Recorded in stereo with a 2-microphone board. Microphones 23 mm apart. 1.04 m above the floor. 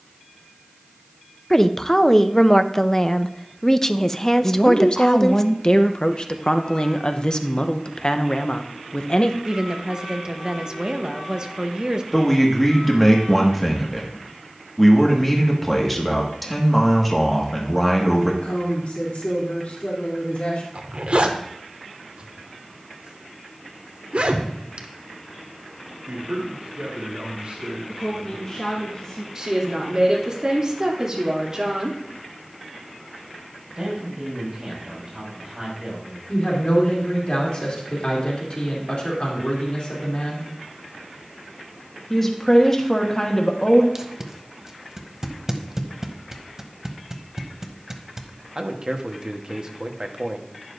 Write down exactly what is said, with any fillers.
Pretty Polly, remarked the Lamb, reaching his hands toward the golden... how one dare approach the chronicling of this muddled panorama with any... Even the president of Venezuela was for years... But we agreed to make one thing of it. We were to meet at a place about ten miles off and ride over... Oh, said Silver, struggling with his ash. Courtney shouted. She is not made of the same stuff as you are, John. Then from the encamped on top of the high hill. You have no lingering doubts as to the identity and utter unworthiness of the man? He is praised for a kind of oath. I went carefully through the case point by point.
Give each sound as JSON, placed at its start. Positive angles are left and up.
{"t": 1.5, "sound": "a woman speaking", "side_deg": 20, "distance_m": 0.6}
{"t": 4.4, "sound": "a woman speaking", "side_deg": 35, "distance_m": 0.7}
{"t": 9.4, "sound": "a woman speaking", "side_deg": -35, "distance_m": 1.0}
{"t": 12.1, "sound": "a man speaking", "side_deg": 10, "distance_m": 1.6}
{"t": 18.4, "sound": "a woman speaking", "side_deg": 75, "distance_m": 3.0}
{"t": 20.8, "sound": "a zipper", "side_deg": -60, "distance_m": 1.0}
{"t": 26.1, "sound": "a man speaking", "side_deg": -75, "distance_m": 2.5}
{"t": 27.9, "sound": "a woman speaking", "side_deg": 20, "distance_m": 1.6}
{"t": 29.4, "sound": "a woman speaking", "side_deg": -30, "distance_m": 2.5}
{"t": 33.8, "sound": "a man speaking", "side_deg": -20, "distance_m": 6.0}
{"t": 36.3, "sound": "a woman speaking", "side_deg": 45, "distance_m": 3.0}
{"t": 42.1, "sound": "a woman speaking", "side_deg": 15, "distance_m": 1.3}
{"t": 44.0, "sound": "tape being pulled", "side_deg": -20, "distance_m": 1.0}
{"t": 48.5, "sound": "a man speaking", "side_deg": -30, "distance_m": 1.2}